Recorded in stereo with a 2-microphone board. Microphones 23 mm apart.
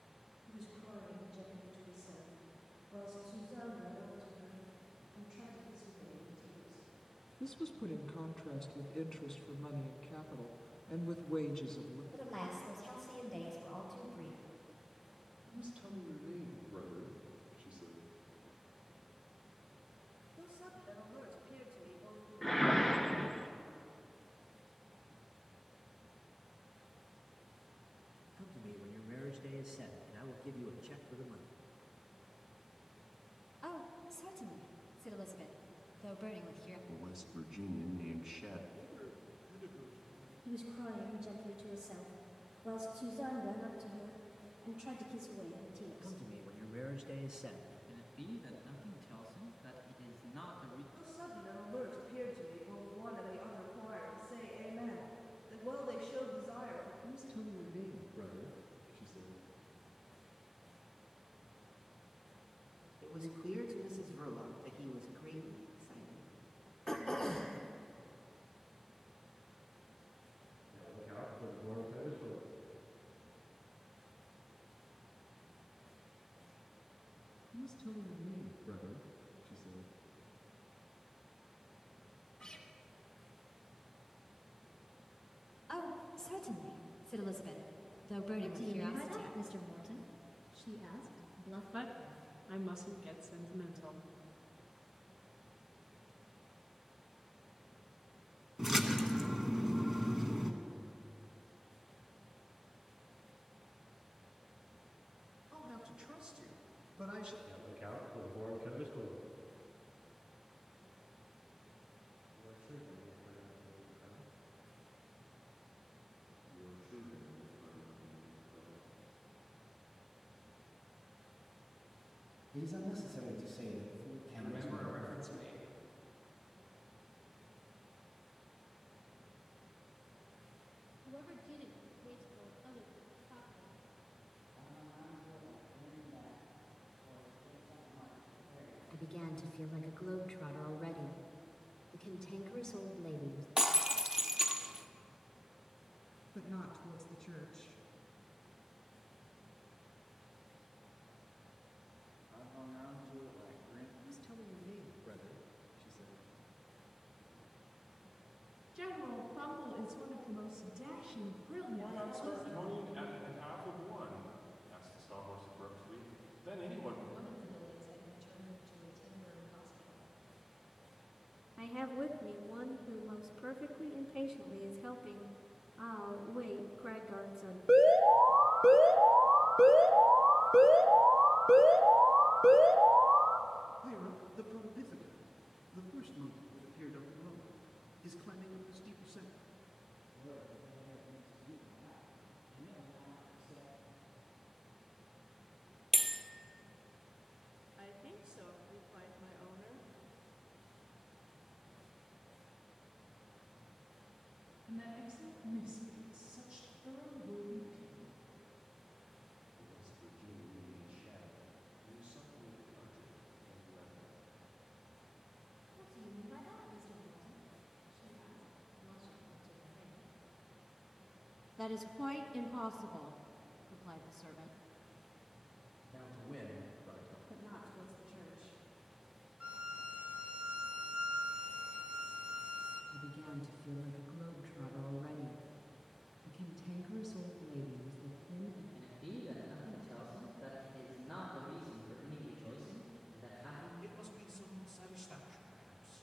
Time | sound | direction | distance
0.5 | a woman speaking | 25° right (ahead or behind) | 4 m
7.4 | a woman speaking | 20° left (ahead or behind) | 1.1 m
12.1 | a woman speaking | 5° left (ahead or behind) | 2.5 m
15.5 | a man speaking | 70° right (ahead or behind) | 3.5 m
20.4 | a woman speaking | 65° right (ahead or behind) | 2.5 m
22.4 | a whoosh | 10° left (ahead or behind) | 0.8 m
28.4 | a man speaking | 25° right (ahead or behind) | 1.7 m
33.6 | a woman speaking | 10° left (ahead or behind) | 1.4 m
36.9 | a man speaking | 15° right (ahead or behind) | 1.2 m
38.7 | a man speaking | 45° right (ahead or behind) | 2 m
40.5 | a woman speaking | 40° right (ahead or behind) | 4.5 m
46.0 | a man speaking | 35° right (ahead or behind) | 1.2 m
47.9 | a man speaking | centre (ahead or behind) | 1.4 m
50.9 | a woman speaking | 20° right (ahead or behind) | 2.5 m
57.0 | a man speaking | 40° right (ahead or behind) | 2.5 m
63.0 | a man speaking | 35° right (ahead or behind) | 2 m
66.9 | throat clearing | 15° left (ahead or behind) | 1.4 m
70.7 | a man speaking | 75° right (ahead or behind) | 5.5 m
77.5 | a man speaking | 25° left (ahead or behind) | 2 m
82.4 | a guitar | 40° left (ahead or behind) | 1.5 m
85.7 | a woman speaking | 25° left (ahead or behind) | 1.5 m
88.4 | a woman speaking | 25° right (ahead or behind) | 2 m
91.7 | a woman speaking | 25° right (ahead or behind) | 1.6 m
98.6 | a splash | 10° right (ahead or behind) | 1.1 m
105.5 | a woman speaking | 45° right (ahead or behind) | 2 m
107.5 | a man speaking | 65° right (ahead or behind) | 3.5 m
112.3 | a man speaking | 70° right (ahead or behind) | 5 m
116.5 | a man speaking | 25° right (ahead or behind) | 3.5 m
122.5 | a man speaking | 5° right (ahead or behind) | 5.5 m
124.3 | a man speaking | 5° left (ahead or behind) | 4 m
131.1 | a woman speaking | 40° right (ahead or behind) | 3.5 m
134.5 | a man speaking | 70° right (ahead or behind) | 4 m
138.9 | a woman speaking | 25° left (ahead or behind) | 1.4 m
143.6 | breaking glass | 30° right (ahead or behind) | 0.7 m
146.3 | a woman speaking | 20° left (ahead or behind) | 2.5 m
152.3 | a man speaking | 50° right (ahead or behind) | 2 m
154.0 | a man speaking | 5° left (ahead or behind) | 1.2 m
158.8 | a woman speaking | 35° right (ahead or behind) | 2 m
161.7 | a man speaking | 20° right (ahead or behind) | 4 m
167.1 | a woman speaking | centre (ahead or behind) | 4 m
171.6 | a woman speaking | 30° right (ahead or behind) | 1.1 m
177.7 | an alarm | 25° right (ahead or behind) | 0.8 m
183.8 | a man speaking | 20° right (ahead or behind) | 1.8 m
190.1 | a man speaking | 60° right (ahead or behind) | 3.5 m
195.9 | a bell | 10° left (ahead or behind) | 0.6 m
197.8 | a woman speaking | 40° right (ahead or behind) | 1.4 m
204.7 | a woman speaking | 45° right (ahead or behind) | 5 m
209.5 | a man speaking | 65° right (ahead or behind) | 5 m
215.7 | a woman speaking | 20° right (ahead or behind) | 3 m
221.6 | a woman speaking | 10° right (ahead or behind) | 1.3 m
225.8 | a man speaking | 5° right (ahead or behind) | 6 m
227.3 | a woman speaking | 50° right (ahead or behind) | 4 m
229.4 | a violin | 75° right (ahead or behind) | 1.9 m
232.9 | a woman speaking | 5° right (ahead or behind) | 1.5 m
238.7 | a man speaking | 15° right (ahead or behind) | 3 m
243.8 | a man speaking | 10° right (ahead or behind) | 3 m